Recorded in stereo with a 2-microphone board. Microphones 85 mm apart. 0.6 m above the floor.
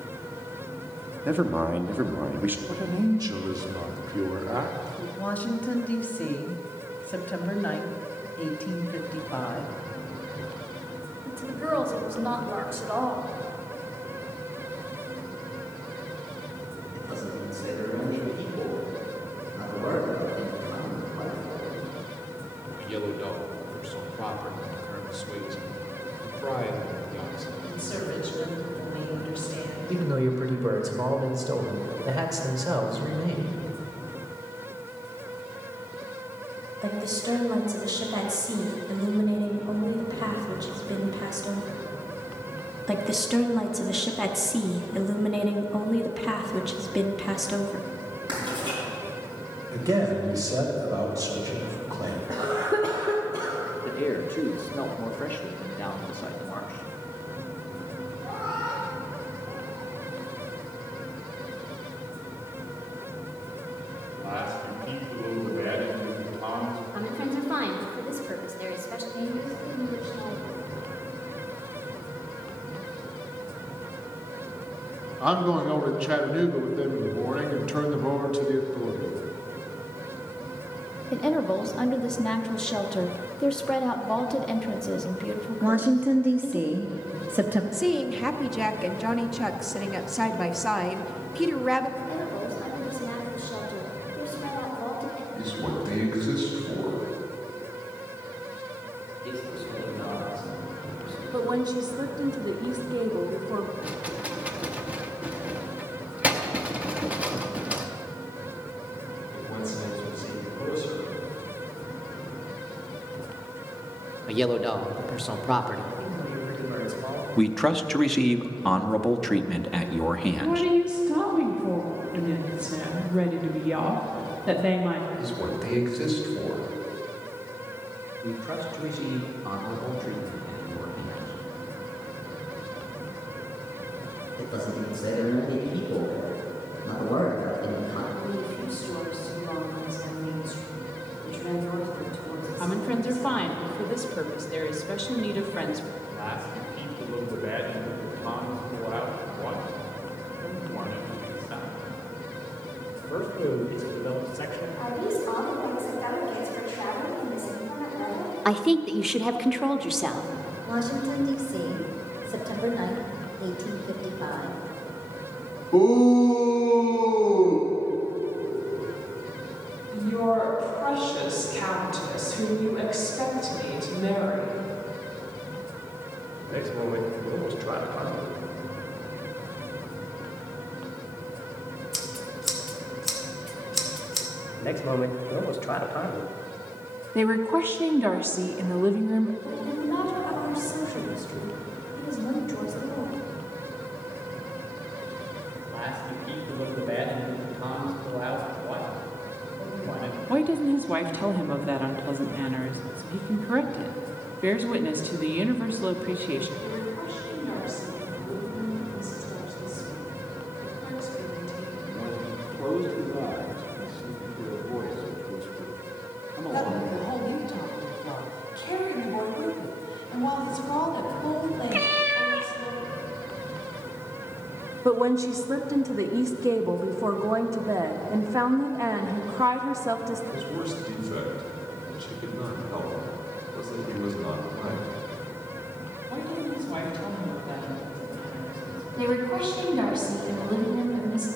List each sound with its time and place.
1.2 s a man speaking: 25° right (ahead or behind), 0.6 m
2.7 s a man speaking: 45° right (ahead or behind), 1.0 m
5.2 s a woman speaking: 20° left (ahead or behind), 0.9 m
11.2 s a woman speaking: 25° right (ahead or behind), 1.2 m
16.9 s a man speaking: 45° right (ahead or behind), 4.5 m
22.8 s a man speaking: centre (ahead or behind), 1.5 m
27.6 s a woman speaking: 15° left (ahead or behind), 3.5 m
29.9 s a man speaking: 45° right (ahead or behind), 1.9 m
36.8 s a woman speaking: 50° right (ahead or behind), 2 m
42.9 s a woman speaking: 5° right (ahead or behind), 0.8 m
48.3 s writing: 65° right (ahead or behind), 5 m
49.7 s a man speaking: 45° right (ahead or behind), 2.5 m
52.3 s a cough: 50° right (ahead or behind), 1.4 m
53.9 s a man speaking: 20° left (ahead or behind), 0.7 m
58.2 s a cat meowing: 75° right (ahead or behind), 4 m
64.0 s a man speaking: 65° right (ahead or behind), 2 m
66.9 s a woman speaking: 25° right (ahead or behind), 1.6 m
69.1 s a woman speaking: 45° left (ahead or behind), 3 m
75.2 s a man speaking: 15° right (ahead or behind), 1.1 m
81.1 s a woman speaking: 5° left (ahead or behind), 0.7 m
85.6 s a woman speaking: 25° right (ahead or behind), 0.6 m
87.7 s a woman speaking: 5° right (ahead or behind), 0.6 m
92.0 s a woman speaking: 20° left (ahead or behind), 1.8 m
95.3 s a man speaking: 60° right (ahead or behind), 4 m
99.2 s a man speaking: 5° left (ahead or behind), 5 m
101.3 s a woman speaking: 55° right (ahead or behind), 0.9 m
103.8 s a rattle: 20° right (ahead or behind), 0.7 m
109.3 s a man speaking: 30° left (ahead or behind), 3 m
114.3 s a man speaking: 5° left (ahead or behind), 0.7 m
116.0 s a man speaking: 70° right (ahead or behind), 2.5 m
117.4 s a man speaking: centre (ahead or behind), 0.6 m
120.4 s a woman speaking: 15° right (ahead or behind), 0.9 m
125.1 s a man speaking: centre (ahead or behind), 2.5 m
128.2 s a man speaking: 40° right (ahead or behind), 1.5 m
134.4 s a man speaking: 60° left (ahead or behind), 2.0 m
138.1 s a woman speaking: 25° left (ahead or behind), 4 m
142.6 s a woman speaking: 5° left (ahead or behind), 0.9 m
146.0 s a man speaking: 20° right (ahead or behind), 1.7 m
152.9 s a man speaking: 35° left (ahead or behind), 1.6 m
154.8 s a woman speaking: 30° left (ahead or behind), 4 m
158.4 s a woman speaking: 5° right (ahead or behind), 0.6 m
160.7 s a woman speaking: 60° right (ahead or behind), 1.7 m
165.7 s a shout: 55° left (ahead or behind), 1.4 m
169.9 s a woman speaking: centre (ahead or behind), 4 m
176.4 s a man speaking: 60° right (ahead or behind), 2.0 m
181.9 s scissors: centre (ahead or behind), 1.2 m
184.5 s a man speaking: 30° left (ahead or behind), 0.7 m
187.2 s a woman speaking: 25° right (ahead or behind), 0.6 m
189.4 s a woman speaking: 35° left (ahead or behind), 2.0 m
195.5 s a man speaking: 60° right (ahead or behind), 2.5 m
200.3 s a woman speaking: 20° right (ahead or behind), 0.7 m
206.6 s a woman speaking: 30° left (ahead or behind), 3.5 m
211.8 s a man speaking: 5° right (ahead or behind), 1.2 m
216.5 s a woman speaking: 55° left (ahead or behind), 1.4 m
221.7 s a cat meowing: 30° right (ahead or behind), 0.7 m
224.8 s a woman speaking: 40° right (ahead or behind), 0.7 m
230.3 s a man speaking: 60° right (ahead or behind), 2 m
236.1 s a woman speaking: 70° right (ahead or behind), 4 m
239.0 s a woman speaking: 60° right (ahead or behind), 3.5 m